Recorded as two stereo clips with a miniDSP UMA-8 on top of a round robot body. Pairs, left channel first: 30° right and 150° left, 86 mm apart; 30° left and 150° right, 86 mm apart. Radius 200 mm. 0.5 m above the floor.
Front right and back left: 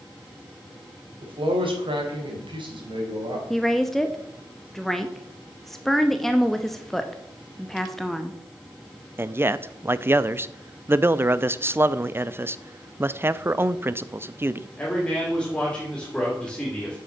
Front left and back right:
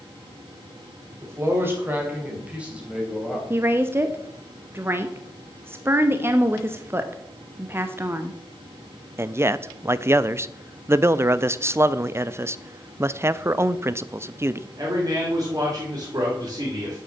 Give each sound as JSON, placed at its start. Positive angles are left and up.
{"t": 1.2, "sound": "a man speaking", "azimuth_deg": 155, "distance_m": 3.5}
{"t": 3.5, "sound": "a woman speaking", "azimuth_deg": -115, "distance_m": 1.1}
{"t": 9.2, "sound": "a man speaking", "azimuth_deg": -175, "distance_m": 0.7}
{"t": 14.8, "sound": "a man speaking", "azimuth_deg": -110, "distance_m": 2.5}